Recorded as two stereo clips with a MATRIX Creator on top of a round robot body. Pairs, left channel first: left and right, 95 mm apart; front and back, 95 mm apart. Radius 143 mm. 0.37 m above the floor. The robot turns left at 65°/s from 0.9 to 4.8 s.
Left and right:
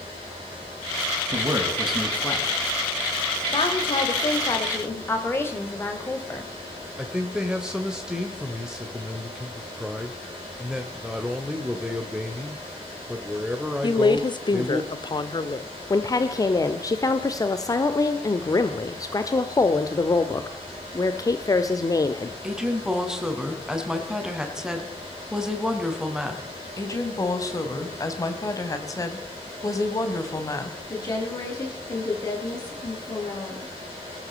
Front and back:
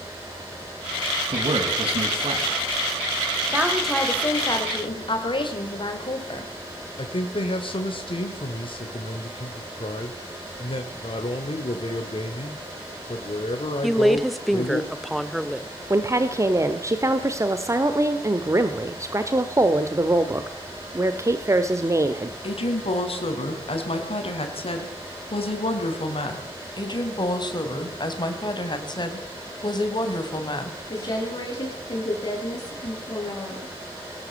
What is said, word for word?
The word was made flat. Now he tried the same strategy in operation to Von Kulfer. I think they have some esteem for me, said the mendicant with pride, and that not only will they obey me, but wherever I he go... He laid his finger will... upon her lip. When Patty came in, she found Priscilla silently and grimly scratching a hole into the roll book, where Kate Ferris's name had... Adrian Bowles-Silver, as my father had said, was a wonderful man. Adrian Bowles-Silver, as my father had said, was a wonderful man. Degenerated into deadness and formality.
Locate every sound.
1.3 s a man speaking: 140° right, 4.5 m; by 2.6 s 135° left, 4.5 m
3.5 s a woman speaking: 110° left, 3 m; by 6.5 s 25° left, 3 m
7.0 s a man speaking: 10° right, 2.5 m
13.8 s a woman speaking: 90° left, 1.7 m
15.9 s a woman speaking: 130° left, 1.6 m
22.4 s a woman speaking: 5° right, 4 m
26.8 s a woman speaking: 35° left, 3.5 m
30.9 s a woman speaking: 45° left, 9.5 m